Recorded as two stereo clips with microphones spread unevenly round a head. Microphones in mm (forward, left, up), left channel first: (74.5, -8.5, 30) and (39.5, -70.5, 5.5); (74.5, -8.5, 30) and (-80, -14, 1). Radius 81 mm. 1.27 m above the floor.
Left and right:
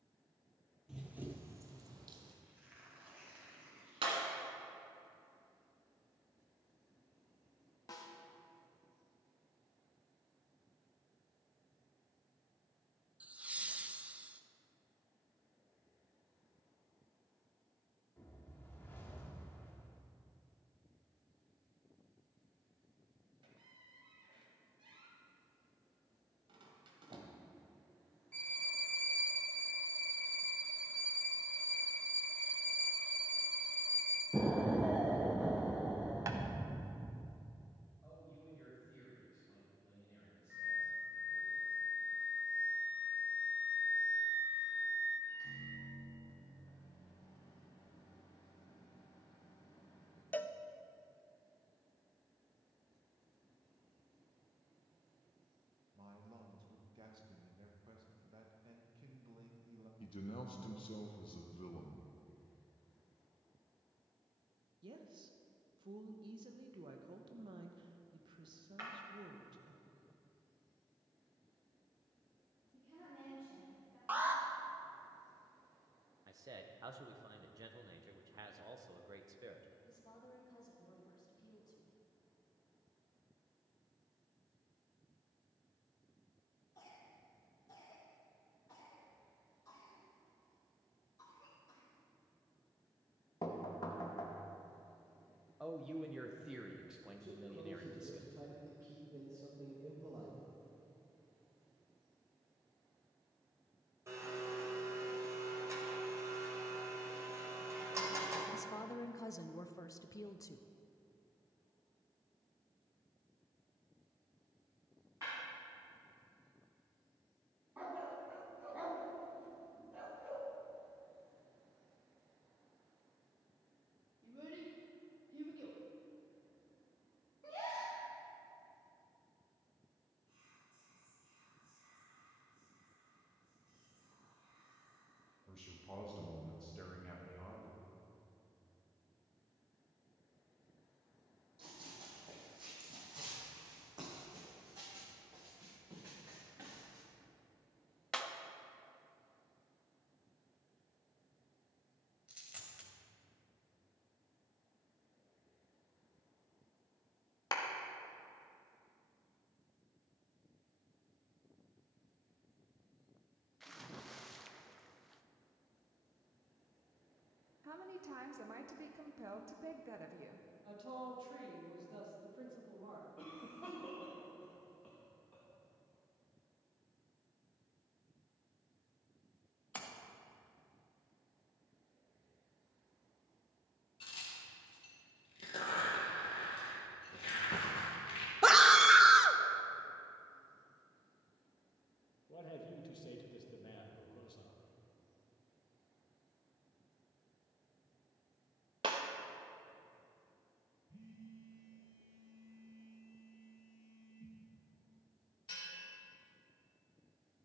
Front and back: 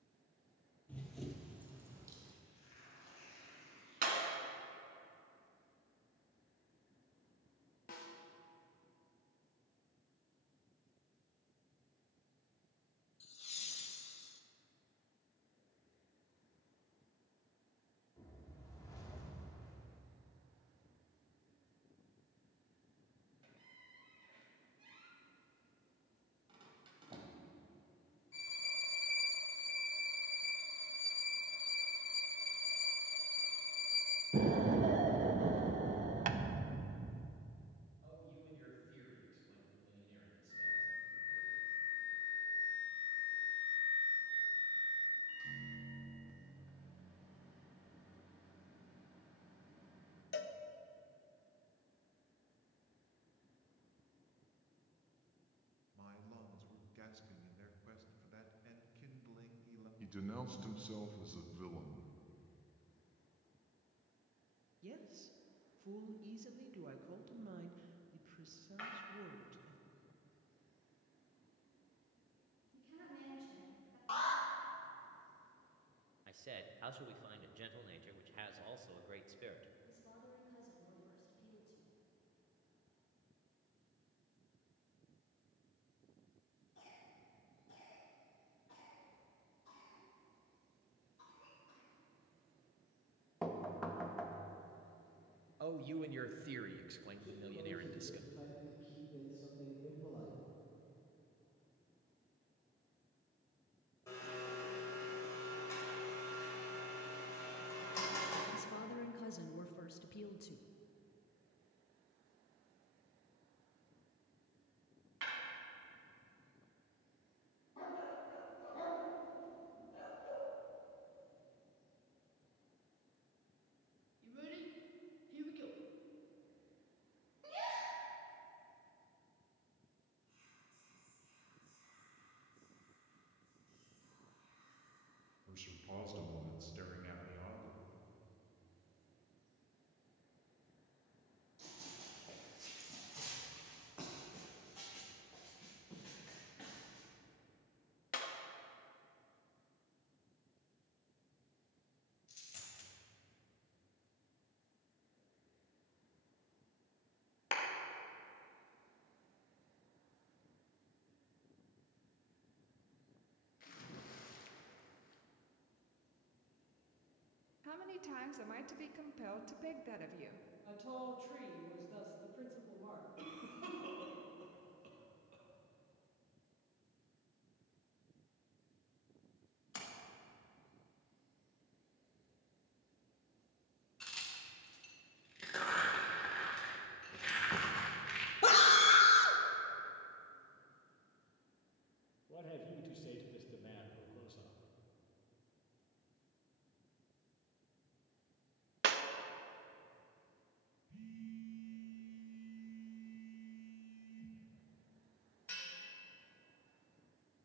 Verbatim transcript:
Oh, you and your theories when when Aaron discussed. My lungs were gasping in their quest for that enkindling element. He denounced himself as a villain. Yes, full easily do I call to mind the precise word. You cannot manage him. That's all. I said, how shall we find a gentle nature which has also a great spirit? His father and cousin were first appealed to. Oh, you and your theory, explained the So millionaire in obviously you're disgust. trying to keep it something impolite. His father and cousin were first appealed to. You ready? Here we go. Mercer paused a moment, staring at me oddly. How many times am I to be compelled to beg that of you? A tall tree was thus the principal mark. What have you to say to this demand, Okrosa?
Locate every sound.
0.9 s running footsteps: 10° left, 1.3 m; by 2.3 s 105° right, 1.7 m
2.4 s tearing paper: 50° right, 3 m
4.0 s breaking glass: 140° right, 2.0 m
7.9 s a snare drum: 35° left, 1.3 m
13.2 s laughter: 50° right, 0.9 m
18.2 s a whoosh: 55° left, 1.0 m
23.4 s a squeak: 115° right, 1.7 m
28.3 s a violin: 10° right, 2 m
34.3 s an explosion: 140° left, 0.7 m
36.3 s tapping: 150° right, 0.6 m
38.0 s a man speaking: 150° left, 4.5 m
40.5 s a flute: 60° right, 2 m
45.3 s a microwave: 95° left, 1.9 m
50.3 s a cowbell: 15° right, 0.6 m
55.9 s a man speaking: 165° right, 1.0 m
60.0 s a man speaking: 100° left, 0.8 m
64.8 s a woman speaking: 135° right, 0.9 m
68.8 s breaking glass: 80° right, 4.5 m
72.7 s a woman speaking: 160° left, 3.5 m
74.1 s an alarm: 55° right, 1.4 m
76.3 s a man speaking: 145° right, 0.7 m
79.9 s a woman speaking: 30° left, 2.5 m
86.8 s a cough: 20° left, 3 m
93.4 s knocking: 85° left, 0.8 m
95.6 s a man speaking: 160° left, 0.7 m
97.2 s a man speaking: 80° right, 2.0 m
104.1 s a blender: 65° right, 2.5 m
108.5 s a woman speaking: 10° left, 0.6 m
115.2 s breaking glass: 165° left, 5 m
117.8 s a dog barking: 45° right, 3 m
124.2 s a child speaking: 175° left, 2 m
127.4 s a gasp: 120° left, 3.5 m
130.3 s whispering: 120° right, 4.5 m
135.5 s a man speaking: 150° left, 1.4 m
141.6 s running footsteps: 125° right, 3.5 m; by 147.1 s 80° right, 8.5 m
148.1 s breaking glass: 5° right, 0.9 m
152.3 s a dropped coin: 35° right, 2.5 m
157.5 s a clap: 45° left, 1.3 m
163.6 s a splash: 35° right, 0.8 m
167.6 s a woman speaking: 155° right, 0.7 m
170.6 s a woman speaking: 130° right, 2 m
173.2 s a cough: 145° left, 2 m
179.7 s a splash: 5° right, 1.5 m
184.0 s a crack: 90° left, 1.2 m
188.4 s a scream: 50° right, 1.0 m
192.3 s a man speaking: 60° left, 1.1 m
198.8 s breaking glass: 170° right, 0.6 m
200.9 s a phone buzzing: 160° left, 1.5 m
205.5 s a bell: 80° left, 2 m